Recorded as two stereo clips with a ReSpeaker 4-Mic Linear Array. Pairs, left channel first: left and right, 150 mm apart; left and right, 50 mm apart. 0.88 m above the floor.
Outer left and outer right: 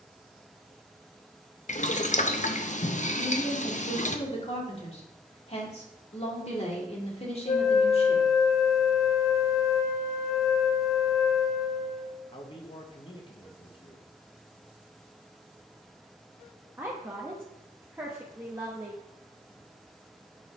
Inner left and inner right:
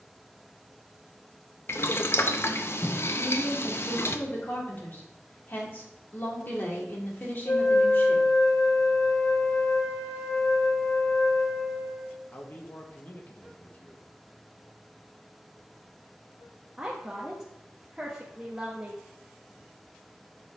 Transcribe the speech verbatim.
Indians employed two of the carpenters, hence long delay in the finishing of the new ship. I'll be more communicative with you. I've got it. Perfectly lovely.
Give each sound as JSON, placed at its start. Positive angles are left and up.
{"t": 1.7, "sound": "boiling", "side_deg": 55, "distance_m": 0.5}
{"t": 3.2, "sound": "a woman speaking", "side_deg": 45, "distance_m": 1.7}
{"t": 7.5, "sound": "a flute", "side_deg": 65, "distance_m": 1.5}
{"t": 12.3, "sound": "a man speaking", "side_deg": 35, "distance_m": 1.0}
{"t": 16.8, "sound": "a woman speaking", "side_deg": -15, "distance_m": 0.9}